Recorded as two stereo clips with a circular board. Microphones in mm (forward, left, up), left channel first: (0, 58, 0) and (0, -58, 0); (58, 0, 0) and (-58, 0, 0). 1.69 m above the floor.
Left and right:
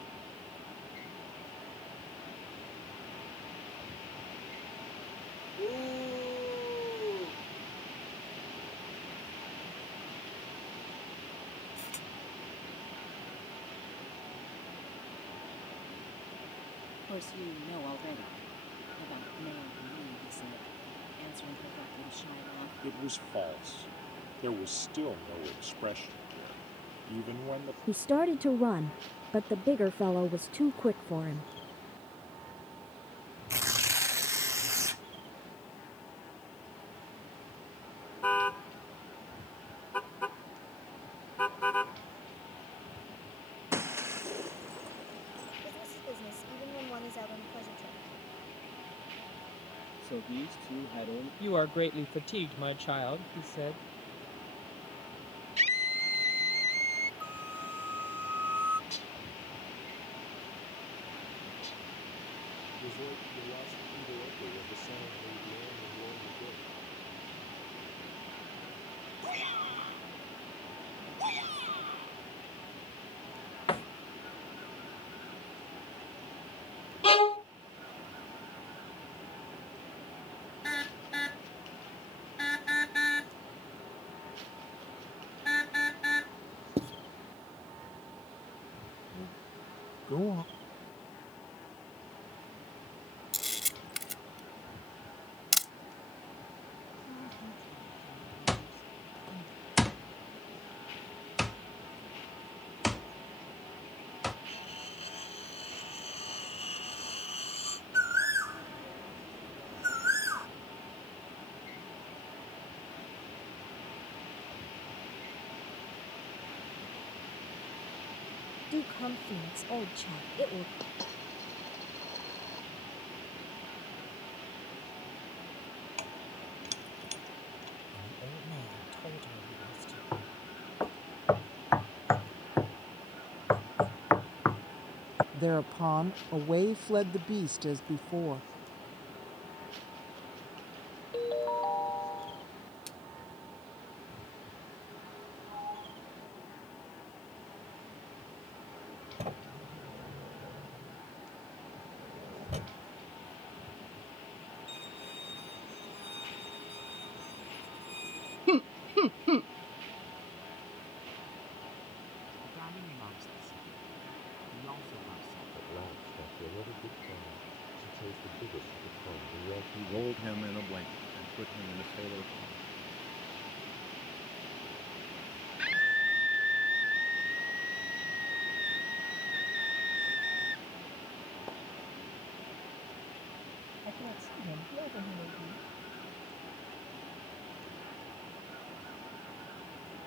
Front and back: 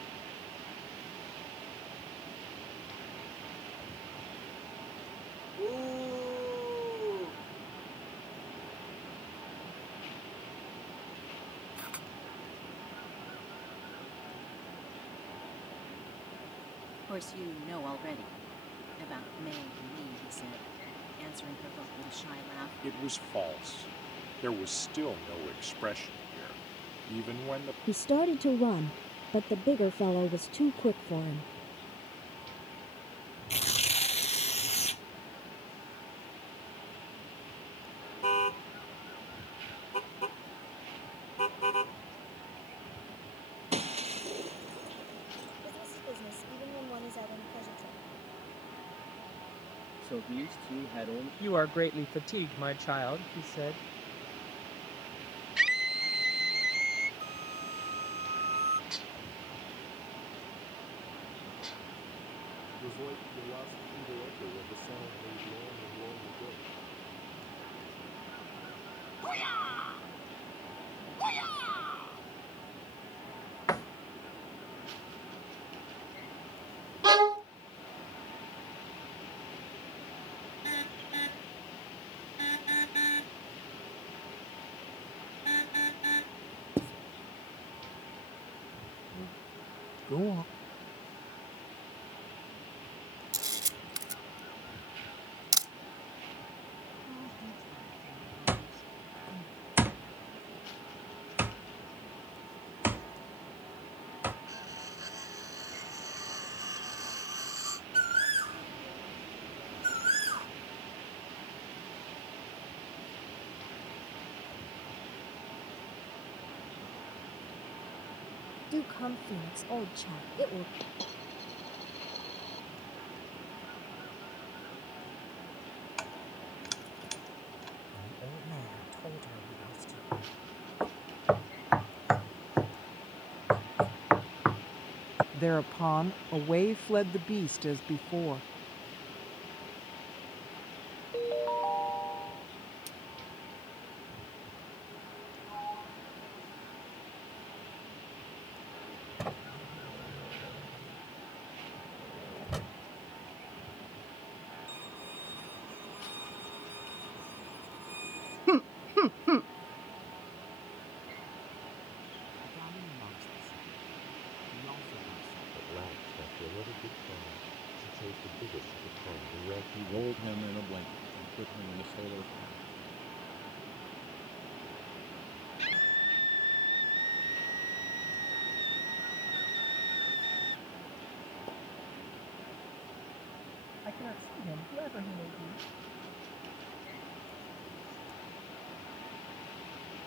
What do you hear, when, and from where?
5.6 s a shout: 115° left; by 7.4 s 120° left
11.8 s a camera shutter: 100° left
17.1 s a woman speaking: 90° left
22.8 s a man speaking: 90° right
27.9 s a woman speaking: 15° right
33.5 s tearing paper: 25° right
38.2 s a car horn: 10° left
43.7 s breaking glass: 160° right
45.6 s a woman speaking: 150° left
50.0 s a man speaking: 100° left
51.4 s a woman speaking: 60° left
55.6 s a scream: 95° right
57.2 s a flute: 160° right
58.9 s dishes clattering: 95° left
62.8 s a man speaking: 105° left
69.2 s a shout: 80° right
73.7 s a door slam: 55° left
77.0 s a violin: 125° left
80.6 s a car horn: 5° left
86.8 s writing: 110° right
89.1 s a man speaking: 45° left
93.3 s a camera shutter: straight behind
97.0 s a woman speaking: 120° left
98.5 s an alarm clock: straight behind
104.5 s cutlery clinking: 120° left
107.9 s a bird: 155° right
118.7 s a woman speaking: 50° left
120.8 s a dropped coin: 25° left
126.0 s keys jangling: 90° right
127.9 s a woman speaking: 65° left
130.1 s knocking: 95° left
135.3 s a woman speaking: 75° right
141.1 s a ringtone: 60° left
142.9 s a splash: 175° left
145.5 s a sliding door: 75° right
149.2 s a sliding door: 90° right
154.7 s a violin: 110° right
158.5 s laughter: 115° right
162.4 s a woman speaking: 150° right
165.6 s a man speaking: 125° left
169.7 s a man speaking: 165° right
175.6 s a scream: 10° right
181.5 s a splash: 5° left
183.8 s a man speaking: 105° right